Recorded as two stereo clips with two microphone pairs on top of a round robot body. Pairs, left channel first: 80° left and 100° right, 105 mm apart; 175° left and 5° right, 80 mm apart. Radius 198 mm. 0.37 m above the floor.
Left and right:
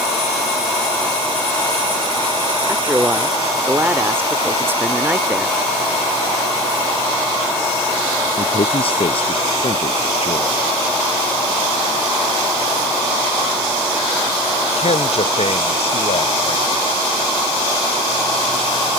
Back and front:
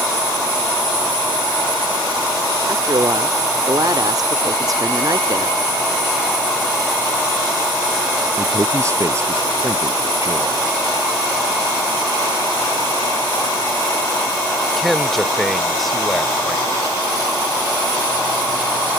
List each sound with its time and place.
2.7 s a man speaking: 30° right
8.4 s a man speaking: 50° left
14.8 s a man speaking: 85° left